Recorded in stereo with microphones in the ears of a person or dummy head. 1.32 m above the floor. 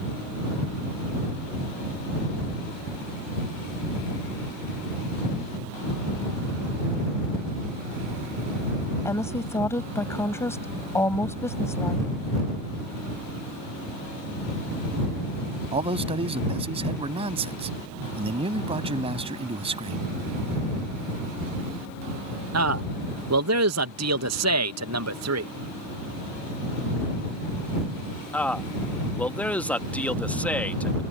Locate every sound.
9.1 s a woman speaking: 15° left (ahead or behind)
15.7 s a man speaking: 25° right (ahead or behind)
22.5 s a man speaking: 80° right
28.3 s a man speaking: 10° left (ahead or behind)